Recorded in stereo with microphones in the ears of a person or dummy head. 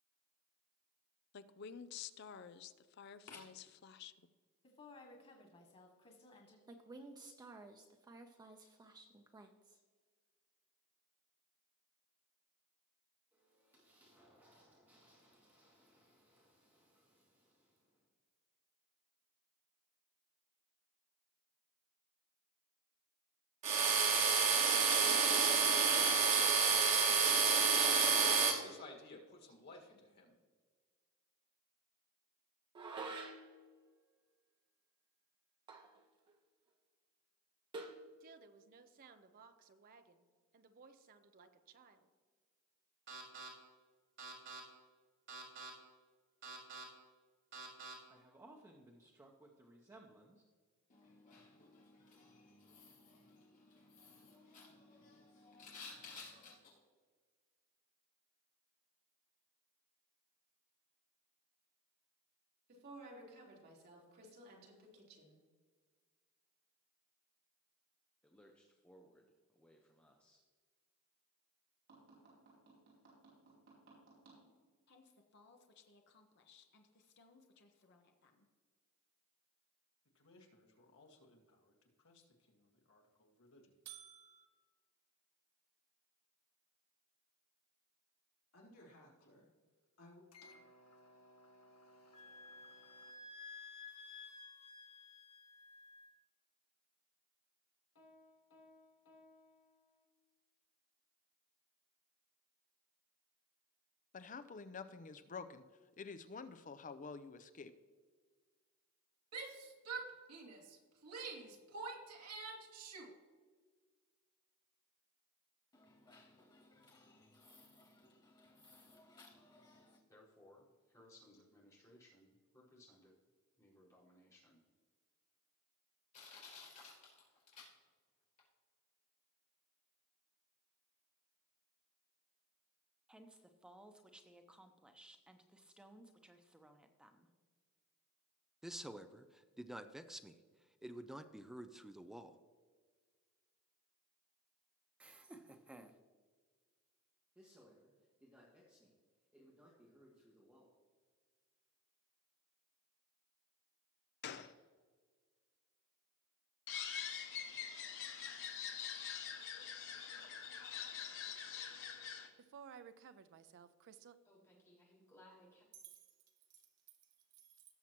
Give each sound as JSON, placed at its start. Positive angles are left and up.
{"t": 1.3, "sound": "a woman speaking", "side_deg": 60, "distance_m": 0.6}
{"t": 3.3, "sound": "writing", "side_deg": 45, "distance_m": 1.7}
{"t": 4.6, "sound": "a woman speaking", "side_deg": 35, "distance_m": 1.7}
{"t": 6.7, "sound": "a woman speaking", "side_deg": -25, "distance_m": 0.7}
{"t": 13.3, "sound": "an explosion", "side_deg": -5, "distance_m": 4.5}
{"t": 23.6, "sound": "a drill", "side_deg": -35, "distance_m": 1.2}
{"t": 28.6, "sound": "a man speaking", "side_deg": 50, "distance_m": 1.9}
{"t": 32.8, "sound": "dishes clattering", "side_deg": -30, "distance_m": 0.7}
{"t": 38.2, "sound": "a woman speaking", "side_deg": -45, "distance_m": 1.0}
{"t": 43.1, "sound": "an alarm", "side_deg": -65, "distance_m": 2.5}
{"t": 48.1, "sound": "a man speaking", "side_deg": -20, "distance_m": 0.7}
{"t": 50.9, "sound": "a dropped coin", "side_deg": 50, "distance_m": 3.5}
{"t": 56.6, "sound": "tapping", "side_deg": 50, "distance_m": 5.0}
{"t": 62.7, "sound": "a woman speaking", "side_deg": -50, "distance_m": 3.5}
{"t": 68.2, "sound": "a man speaking", "side_deg": 10, "distance_m": 0.9}
{"t": 71.9, "sound": "tapping", "side_deg": -65, "distance_m": 5.5}
{"t": 74.9, "sound": "a woman speaking", "side_deg": 60, "distance_m": 1.2}
{"t": 80.0, "sound": "a man speaking", "side_deg": 75, "distance_m": 1.9}
{"t": 83.8, "sound": "a buzzer", "side_deg": -50, "distance_m": 1.1}
{"t": 88.5, "sound": "a woman speaking", "side_deg": 80, "distance_m": 3.5}
{"t": 90.3, "sound": "a microwave", "side_deg": 85, "distance_m": 1.5}
{"t": 92.1, "sound": "a flute", "side_deg": 30, "distance_m": 0.9}
{"t": 98.0, "sound": "a piano", "side_deg": 75, "distance_m": 2.5}
{"t": 104.1, "sound": "a woman speaking", "side_deg": 40, "distance_m": 0.6}
{"t": 109.3, "sound": "a shout", "side_deg": -75, "distance_m": 2.5}
{"t": 115.7, "sound": "a dropped coin", "side_deg": 20, "distance_m": 1.6}
{"t": 120.1, "sound": "a man speaking", "side_deg": 25, "distance_m": 4.5}
{"t": 126.1, "sound": "crushing", "side_deg": 45, "distance_m": 4.0}
{"t": 133.1, "sound": "a woman speaking", "side_deg": -10, "distance_m": 0.8}
{"t": 138.6, "sound": "a man speaking", "side_deg": 0, "distance_m": 0.5}
{"t": 145.0, "sound": "laughter", "side_deg": -10, "distance_m": 0.8}
{"t": 147.3, "sound": "a man speaking", "side_deg": -5, "distance_m": 1.5}
{"t": 154.2, "sound": "a gunshot", "side_deg": 55, "distance_m": 0.6}
{"t": 156.7, "sound": "a bird", "side_deg": 70, "distance_m": 1.2}
{"t": 162.4, "sound": "a woman speaking", "side_deg": -70, "distance_m": 0.7}
{"t": 164.2, "sound": "a woman speaking", "side_deg": 20, "distance_m": 5.0}
{"t": 165.7, "sound": "keys jangling", "side_deg": -80, "distance_m": 1.2}